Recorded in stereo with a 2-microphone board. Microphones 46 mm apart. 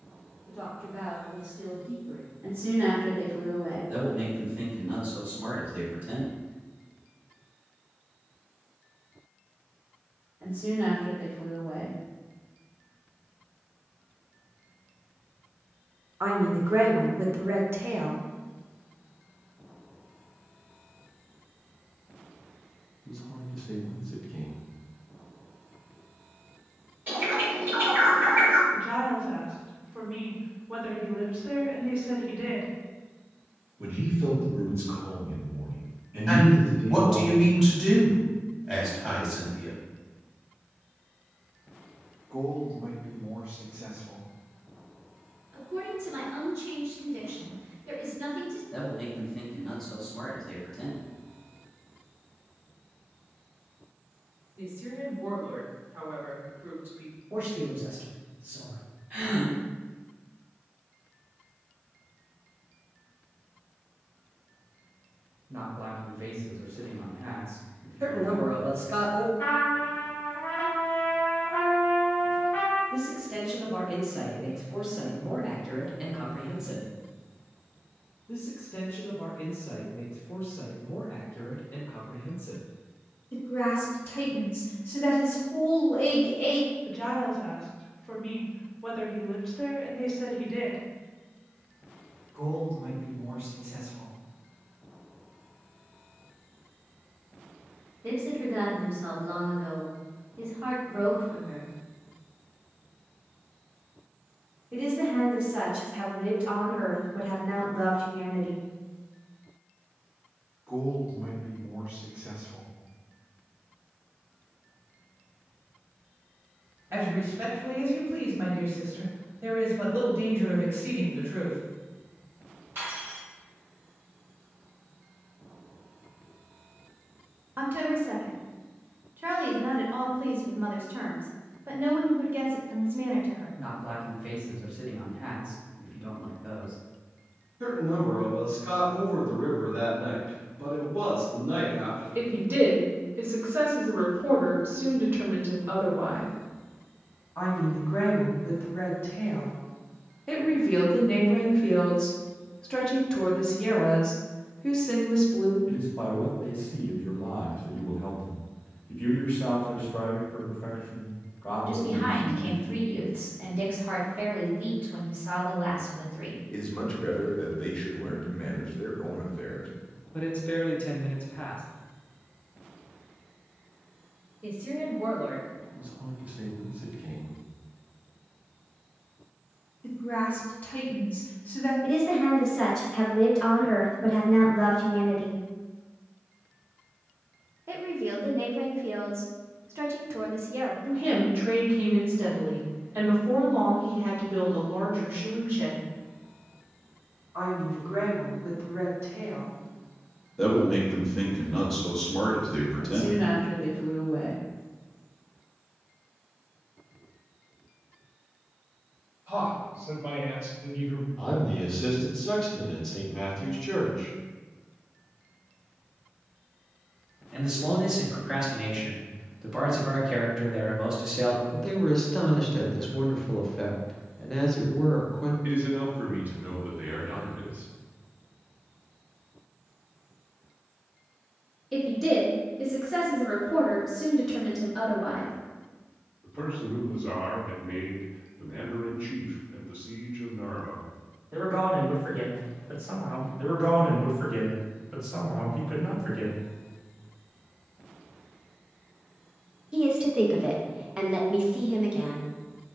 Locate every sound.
0.5 s a woman speaking: 10° left (ahead or behind), 0.9 m; by 2.3 s 55° right (ahead or behind), 1.9 m
2.4 s a woman speaking: 75° right (ahead or behind), 1.2 m
3.9 s a man speaking: 40° right (ahead or behind), 1.7 m
10.4 s a woman speaking: 45° right (ahead or behind), 1.8 m
16.2 s a woman speaking: 65° right (ahead or behind), 0.6 m
23.1 s a man speaking: centre (ahead or behind), 0.5 m
27.1 s a bird: 45° right (ahead or behind), 1.7 m
28.7 s a woman speaking: 40° right (ahead or behind), 1.6 m
33.8 s a man speaking: 75° right (ahead or behind), 1.6 m
36.3 s a man speaking: 5° right (ahead or behind), 0.7 m
42.3 s a man speaking: 45° right (ahead or behind), 1.0 m
45.5 s a woman speaking: 75° right (ahead or behind), 1.7 m
48.7 s a man speaking: 5° left (ahead or behind), 0.7 m
54.6 s a woman speaking: 55° right (ahead or behind), 1.6 m
57.3 s a man speaking: 70° right (ahead or behind), 1.6 m
59.1 s a gasp: 40° right (ahead or behind), 1.7 m
65.5 s a man speaking: 70° right (ahead or behind), 0.7 m
68.0 s a man speaking: 80° right, 0.8 m
69.4 s a trumpet: 60° left (ahead or behind), 0.8 m
72.9 s a man speaking: 10° right (ahead or behind), 0.9 m
78.3 s a man speaking: 45° left (ahead or behind), 0.6 m
83.3 s a woman speaking: 50° left (ahead or behind), 0.7 m
86.8 s a woman speaking: 5° left (ahead or behind), 0.7 m
92.3 s a man speaking: 65° right (ahead or behind), 1.2 m
98.0 s a woman speaking: 60° right (ahead or behind), 1.2 m
104.7 s a woman speaking: 35° right (ahead or behind), 1.3 m
110.7 s a man speaking: 35° right (ahead or behind), 1.9 m
116.9 s a woman speaking: 60° right (ahead or behind), 1.1 m
122.8 s cutlery clinking: 65° right (ahead or behind), 1.9 m
127.6 s a woman speaking: 50° right (ahead or behind), 0.6 m
133.6 s a man speaking: 20° right (ahead or behind), 0.7 m
137.6 s a man speaking: 85° right, 1.9 m
142.2 s a woman speaking: 55° right (ahead or behind), 0.7 m
147.3 s a woman speaking: 60° left (ahead or behind), 0.8 m
150.3 s a woman speaking: 15° left (ahead or behind), 0.6 m
155.7 s a man speaking: 35° left (ahead or behind), 1.0 m
161.7 s a woman speaking: 45° right (ahead or behind), 1.3 m
166.5 s a man speaking: 20° left (ahead or behind), 0.5 m
170.1 s a man speaking: 30° left (ahead or behind), 0.5 m
174.4 s a woman speaking: 35° right (ahead or behind), 1.4 m
175.8 s a man speaking: 35° right (ahead or behind), 0.6 m
179.8 s a woman speaking: 40° left (ahead or behind), 0.7 m
181.8 s a woman speaking: 10° left (ahead or behind), 1.0 m
187.7 s a woman speaking: 75° right (ahead or behind), 0.5 m
190.8 s a woman speaking: 60° right (ahead or behind), 1.1 m
197.3 s a woman speaking: 70° right (ahead or behind), 1.5 m
200.4 s a man speaking: 5° left (ahead or behind), 0.7 m
202.8 s a woman speaking: 30° right (ahead or behind), 0.7 m
209.3 s a man speaking: 75° right (ahead or behind), 1.4 m
211.2 s a man speaking: 10° left (ahead or behind), 0.5 m
217.3 s a man speaking: 15° right (ahead or behind), 0.7 m
221.5 s a woman speaking: 10° left (ahead or behind), 0.6 m
225.4 s a man speaking: 40° right (ahead or behind), 0.7 m
231.7 s a woman speaking: centre (ahead or behind), 0.8 m
236.2 s a man speaking: 45° right (ahead or behind), 1.5 m
241.3 s a man speaking: 60° right (ahead or behind), 2.0 m
243.4 s a man speaking: 10° right (ahead or behind), 1.2 m
249.7 s a woman speaking: 25° right (ahead or behind), 0.5 m